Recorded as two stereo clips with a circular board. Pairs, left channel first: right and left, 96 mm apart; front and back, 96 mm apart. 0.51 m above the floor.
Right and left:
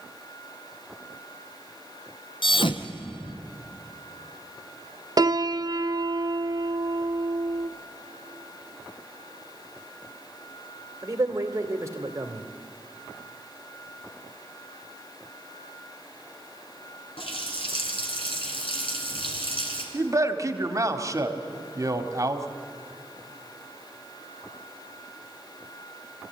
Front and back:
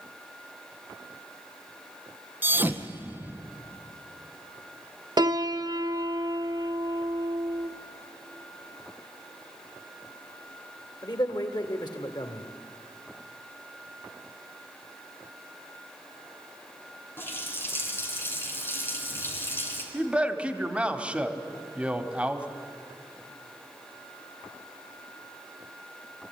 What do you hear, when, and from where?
2.4 s a thud: 110° right, 1.0 m
5.2 s a piano: 140° left, 0.6 m
11.0 s a man speaking: 35° left, 1.9 m
17.2 s a running tap: 70° right, 3.5 m
19.9 s a man speaking: 110° left, 1.4 m